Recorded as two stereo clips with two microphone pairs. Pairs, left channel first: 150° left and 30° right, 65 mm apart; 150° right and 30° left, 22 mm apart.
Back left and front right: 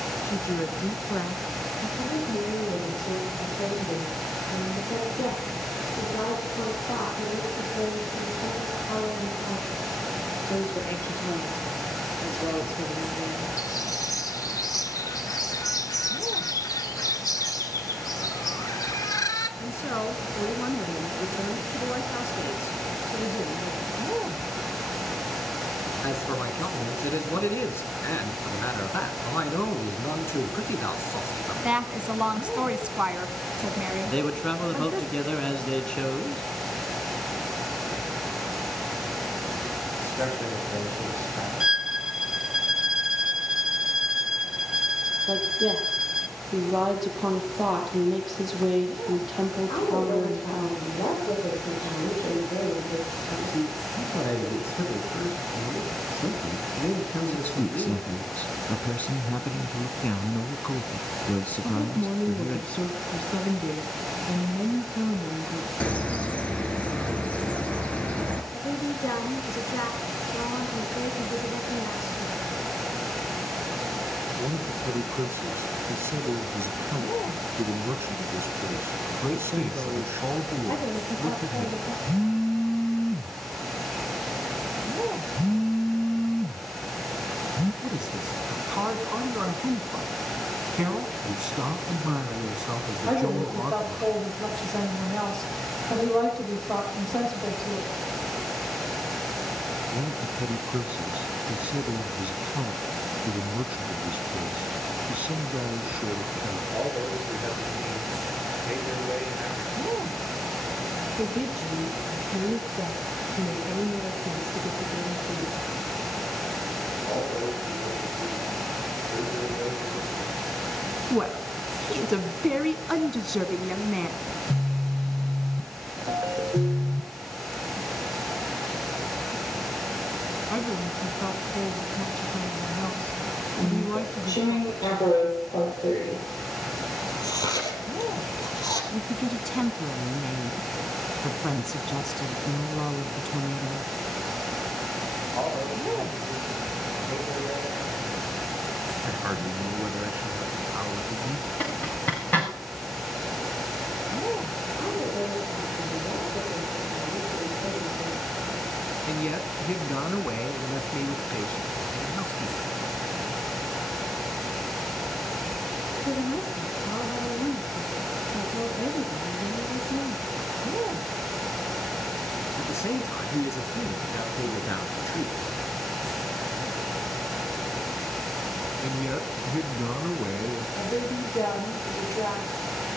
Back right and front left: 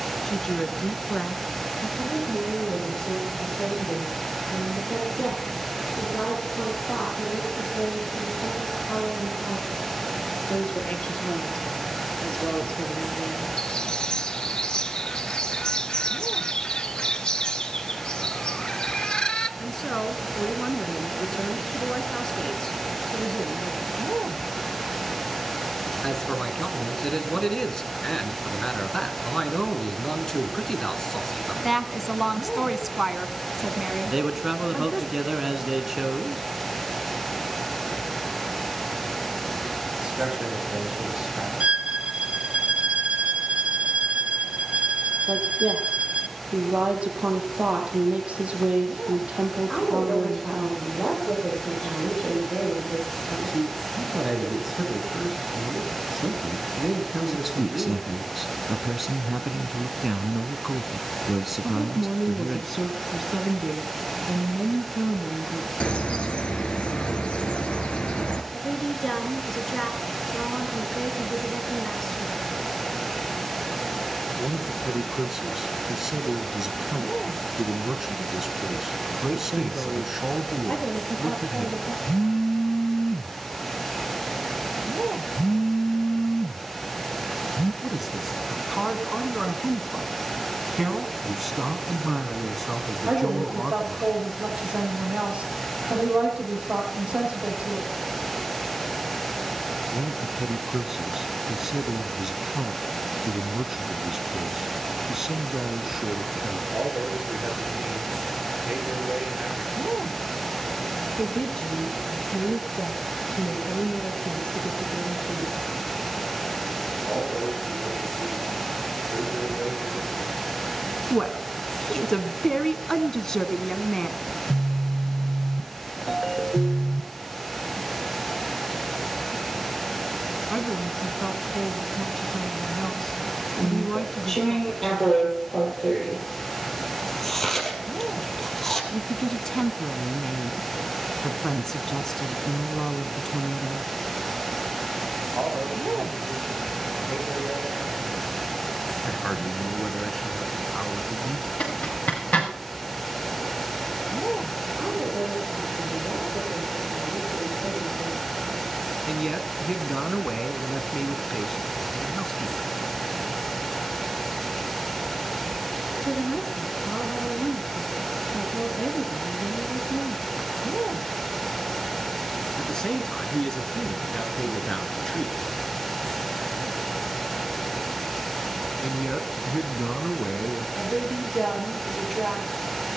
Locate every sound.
0.2 s a woman speaking: 145° left, 1.5 m; by 1.9 s 165° right, 1.8 m
2.0 s a woman speaking: 145° left, 8 m
4.9 s a woman speaking: 170° left, 5.5 m
10.5 s a woman speaking: 160° right, 3 m
13.6 s a bird: 160° left, 0.8 m
19.6 s a woman speaking: 160° left, 1.5 m
26.0 s a man speaking: 155° left, 1.9 m
31.6 s a woman speaking: 50° right, 1.1 m
34.0 s a man speaking: 80° left, 1.1 m
40.0 s a man speaking: 90° left, 6.5 m
41.6 s a violin: 45° left, 0.7 m
45.3 s a woman speaking: 55° left, 5 m
49.7 s a woman speaking: 140° left, 7.5 m
53.4 s a man speaking: 105° left, 2.5 m
57.3 s a man speaking: 105° left, 1.1 m
61.6 s a woman speaking: 130° left, 1.6 m
65.8 s a bird: 145° right, 1.8 m
68.5 s a woman speaking: 145° left, 1.8 m
74.4 s a man speaking: 35° right, 1.5 m
79.2 s a man speaking: 90° left, 1.5 m
80.7 s a woman speaking: 165° right, 3 m
82.0 s a phone buzzing: 155° right, 1.2 m
87.8 s a man speaking: 70° right, 1.6 m
93.1 s a woman speaking: 65° left, 6.5 m
99.9 s a man speaking: 15° right, 1.2 m
106.7 s a man speaking: 50° left, 3 m
111.0 s a woman speaking: 125° right, 3.5 m
117.0 s a man speaking: 115° left, 8.5 m
121.1 s a woman speaking: 120° right, 1.0 m
124.3 s a phone buzzing: 150° right, 0.7 m
126.1 s a ringtone: 45° right, 0.7 m
130.5 s a woman speaking: 160° left, 1.2 m
133.6 s chewing: 135° left, 3.5 m
138.9 s a woman speaking: 130° right, 1.1 m
145.3 s a man speaking: 75° left, 6.5 m
149.0 s a man speaking: 80° right, 1.5 m
151.6 s a zipper: 145° right, 5.5 m
154.8 s a woman speaking: 95° left, 6.5 m
159.1 s a man speaking: 155° left, 1.0 m
166.1 s a woman speaking: 155° left, 1.9 m
172.6 s a man speaking: 160° left, 2 m
178.8 s a man speaking: 95° right, 1.0 m
180.8 s a woman speaking: 110° left, 4.5 m